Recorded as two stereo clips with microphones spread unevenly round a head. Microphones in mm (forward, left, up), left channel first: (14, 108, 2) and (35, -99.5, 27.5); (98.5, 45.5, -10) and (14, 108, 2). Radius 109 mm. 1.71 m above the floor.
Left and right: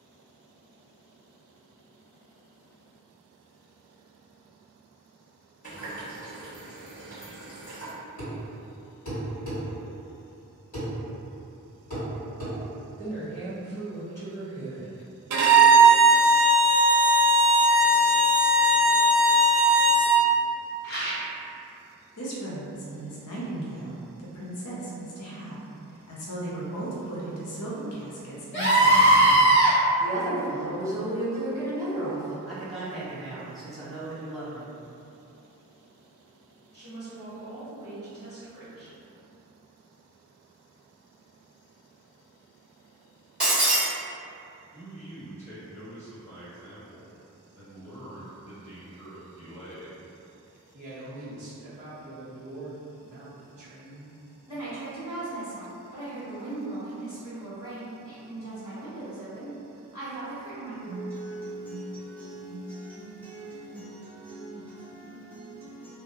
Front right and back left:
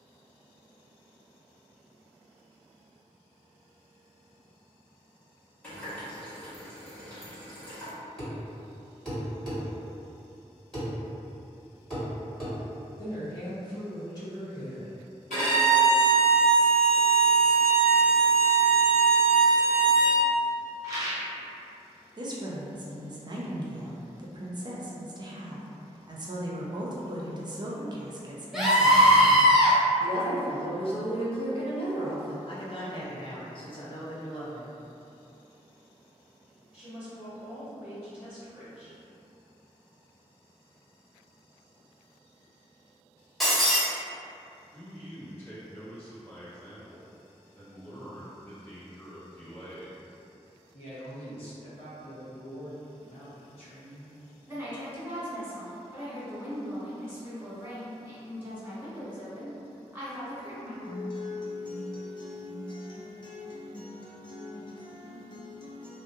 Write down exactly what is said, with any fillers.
This represents Nightingale, the princess was to have, and so they were both put into silver caskets inside. The other one was only a clerk in another office. I think I'm happy now, since I know and love her. She must walk all the way to Test Bridge. Do you take notice of my example and learn the danger of delay? Yeah, only step out the other door, out of the train. Then I tried to rouse myself, but I heard the wind blowing, a sprinkle of rain, and as my window was open, I thought the curtain might move.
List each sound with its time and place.
5.6 s a running tap: 40° left, 1.6 m
8.2 s a thud: 55° left, 2.0 m
13.0 s a woman speaking: 15° left, 1.3 m
15.3 s a violin: 75° right, 0.6 m
20.8 s a rattle: 115° left, 0.7 m
22.2 s a woman speaking: 105° left, 0.6 m
28.5 s a scream: 60° left, 1.1 m
30.0 s a woman speaking: 20° right, 0.6 m
32.5 s a man speaking: straight ahead, 0.9 m
36.7 s a woman speaking: 70° left, 0.8 m
43.4 s breaking glass: 140° right, 0.8 m
44.7 s a man speaking: 35° left, 1.4 m
50.7 s a man speaking: 45° right, 0.8 m
54.5 s a woman speaking: 70° left, 1.6 m
60.8 s a guitar: 10° left, 0.7 m